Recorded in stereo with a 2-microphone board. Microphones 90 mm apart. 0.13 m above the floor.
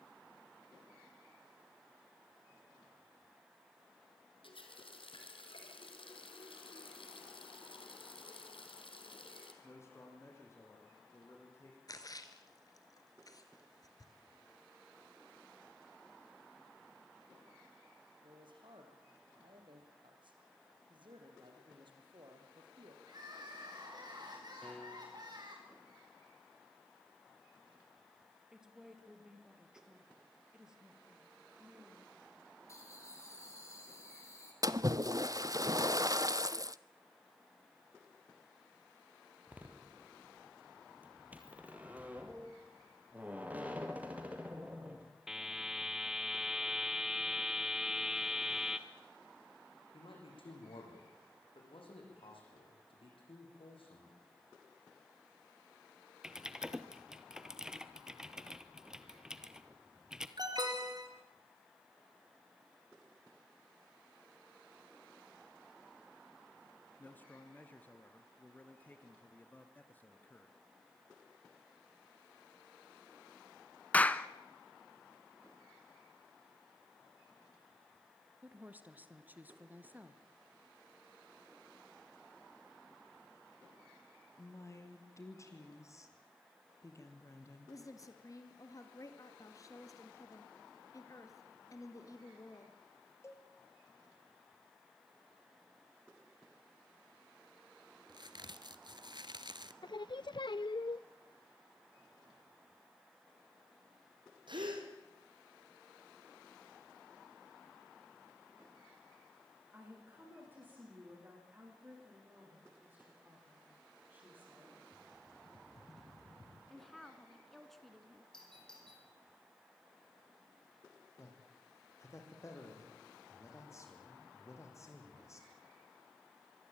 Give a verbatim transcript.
No strong measures, however, will really take It was hard, however, deserted like it was before the field. Its weight will be but a trifle. It is nothing. Merely. Too morbid, but wasn't it possible to be too wholesome? No strong measures, however, were really taken until the above episode occurred. What horse dost thou choose for thyself? My duties, began Brandon. Wisdom supreme, oh how great art thou showest in heaven, in earth, and in the evil world. I have come up to see you about Alfred and Wilhelm, Mister Crawford, she said. And how have you ill-treated him? Well, I got the better of him. I went on, sir. I went on, say you must.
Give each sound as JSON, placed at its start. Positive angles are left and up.
{"t": 4.4, "sound": "a running tap", "side_deg": 75, "distance_m": 3.0}
{"t": 9.6, "sound": "a man speaking", "side_deg": 30, "distance_m": 6.5}
{"t": 11.9, "sound": "a splash", "side_deg": 40, "distance_m": 2.0}
{"t": 18.2, "sound": "a man speaking", "side_deg": -65, "distance_m": 4.0}
{"t": 23.1, "sound": "crying", "side_deg": -50, "distance_m": 5.5}
{"t": 24.6, "sound": "a piano", "side_deg": 15, "distance_m": 2.5}
{"t": 28.5, "sound": "a woman speaking", "side_deg": -5, "distance_m": 3.0}
{"t": 32.7, "sound": "laughter", "side_deg": 35, "distance_m": 6.0}
{"t": 34.6, "sound": "a splash", "side_deg": -40, "distance_m": 0.6}
{"t": 39.5, "sound": "a door slam", "side_deg": -15, "distance_m": 3.0}
{"t": 45.3, "sound": "a buzzer", "side_deg": -5, "distance_m": 1.2}
{"t": 49.9, "sound": "a man speaking", "side_deg": 75, "distance_m": 7.5}
{"t": 56.2, "sound": "typing on a keyboard", "side_deg": -5, "distance_m": 1.3}
{"t": 60.4, "sound": "an alarm", "side_deg": -50, "distance_m": 3.0}
{"t": 67.0, "sound": "a man speaking", "side_deg": 20, "distance_m": 1.7}
{"t": 73.9, "sound": "a clap", "side_deg": 15, "distance_m": 0.9}
{"t": 78.4, "sound": "a woman speaking", "side_deg": -20, "distance_m": 1.6}
{"t": 84.4, "sound": "a woman speaking", "side_deg": 35, "distance_m": 3.0}
{"t": 87.7, "sound": "a woman speaking", "side_deg": 40, "distance_m": 2.5}
{"t": 93.2, "sound": "a cowbell", "side_deg": 30, "distance_m": 2.5}
{"t": 98.1, "sound": "a crack", "side_deg": -55, "distance_m": 1.1}
{"t": 99.8, "sound": "singing", "side_deg": 60, "distance_m": 0.6}
{"t": 104.5, "sound": "a gasp", "side_deg": -60, "distance_m": 3.5}
{"t": 109.7, "sound": "a woman speaking", "side_deg": -20, "distance_m": 8.5}
{"t": 114.9, "sound": "a rattle", "side_deg": 0, "distance_m": 3.0}
{"t": 116.7, "sound": "a woman speaking", "side_deg": 0, "distance_m": 1.6}
{"t": 118.3, "sound": "a doorbell", "side_deg": 10, "distance_m": 7.5}
{"t": 121.2, "sound": "a man speaking", "side_deg": 35, "distance_m": 5.5}